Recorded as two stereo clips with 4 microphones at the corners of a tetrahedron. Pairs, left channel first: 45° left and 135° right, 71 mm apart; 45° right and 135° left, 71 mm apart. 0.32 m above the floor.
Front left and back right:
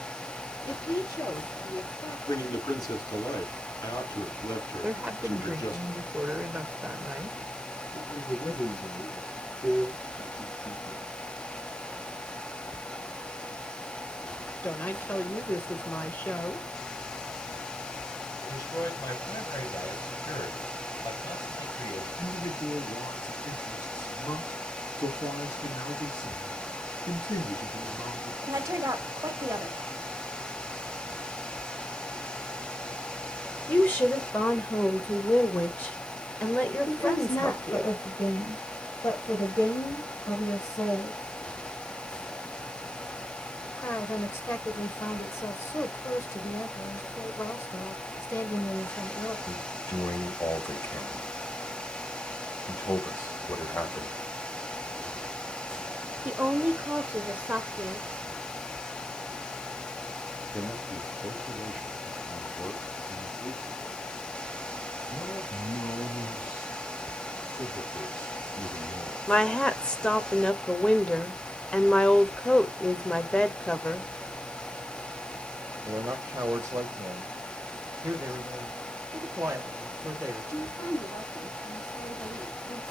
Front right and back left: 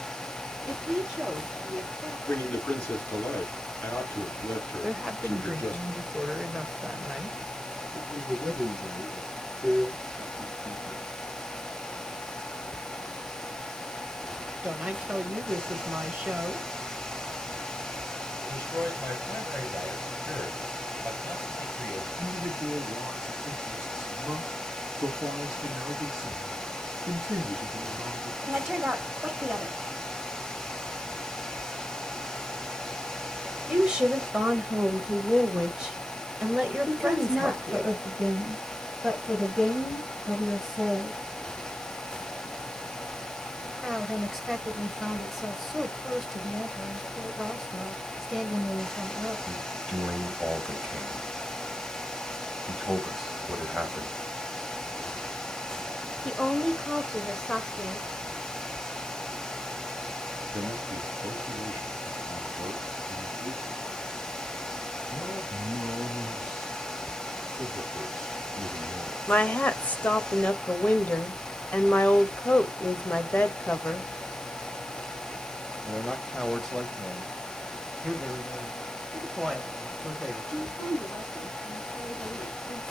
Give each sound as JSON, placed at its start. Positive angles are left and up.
{"t": 0.7, "sound": "a woman speaking", "azimuth_deg": 60, "distance_m": 4.0}
{"t": 2.3, "sound": "a man speaking", "azimuth_deg": 20, "distance_m": 4.0}
{"t": 4.8, "sound": "a woman speaking", "azimuth_deg": -140, "distance_m": 0.8}
{"t": 7.9, "sound": "a man speaking", "azimuth_deg": 35, "distance_m": 3.5}
{"t": 14.6, "sound": "a woman speaking", "azimuth_deg": 80, "distance_m": 1.0}
{"t": 18.4, "sound": "a man speaking", "azimuth_deg": 30, "distance_m": 5.5}
{"t": 22.2, "sound": "a man speaking", "azimuth_deg": 50, "distance_m": 4.0}
{"t": 28.4, "sound": "a woman speaking", "azimuth_deg": -155, "distance_m": 1.6}
{"t": 33.7, "sound": "a woman speaking", "azimuth_deg": 70, "distance_m": 1.4}
{"t": 36.9, "sound": "a woman speaking", "azimuth_deg": 50, "distance_m": 1.8}
{"t": 43.6, "sound": "a woman speaking", "azimuth_deg": 45, "distance_m": 1.3}
{"t": 49.5, "sound": "a man speaking", "azimuth_deg": 50, "distance_m": 1.9}
{"t": 56.2, "sound": "a woman speaking", "azimuth_deg": -110, "distance_m": 0.8}
{"t": 60.5, "sound": "a man speaking", "azimuth_deg": 120, "distance_m": 1.3}
{"t": 65.1, "sound": "a man speaking", "azimuth_deg": 55, "distance_m": 3.5}
{"t": 69.3, "sound": "a woman speaking", "azimuth_deg": -15, "distance_m": 1.0}
{"t": 75.8, "sound": "a man speaking", "azimuth_deg": -130, "distance_m": 1.3}
{"t": 78.0, "sound": "a man speaking", "azimuth_deg": -115, "distance_m": 1.7}
{"t": 80.5, "sound": "a woman speaking", "azimuth_deg": 10, "distance_m": 4.0}